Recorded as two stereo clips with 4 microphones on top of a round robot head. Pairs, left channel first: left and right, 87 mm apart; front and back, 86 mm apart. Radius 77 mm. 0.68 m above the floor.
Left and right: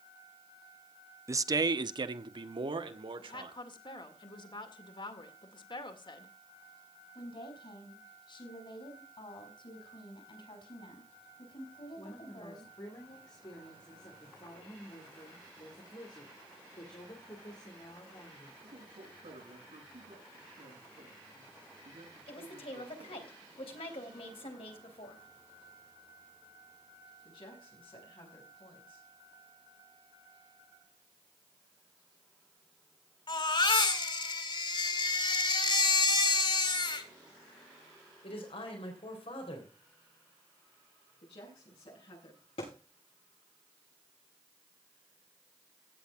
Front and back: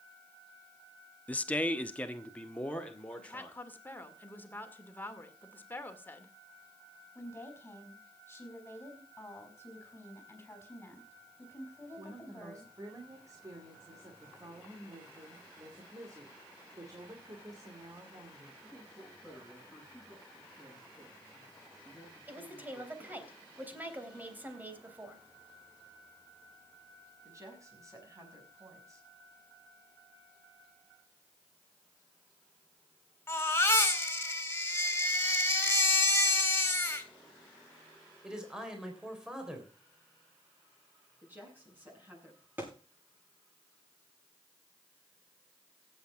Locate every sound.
1.3 s a man speaking: 65° right, 0.7 m; by 3.6 s 80° right, 2.5 m
3.2 s a woman speaking: 70° left, 2.5 m
7.2 s a woman speaking: 70° left, 4.5 m
12.0 s a woman speaking: 135° left, 2.5 m
18.6 s a man speaking: 100° right, 7 m
22.3 s a woman speaking: 110° left, 3.5 m
27.2 s a woman speaking: 130° left, 6 m
33.3 s a baby crying: 65° left, 3 m
38.2 s a man speaking: 100° left, 3.5 m
41.2 s a woman speaking: 110° left, 8 m
42.6 s a thud: 115° left, 8.5 m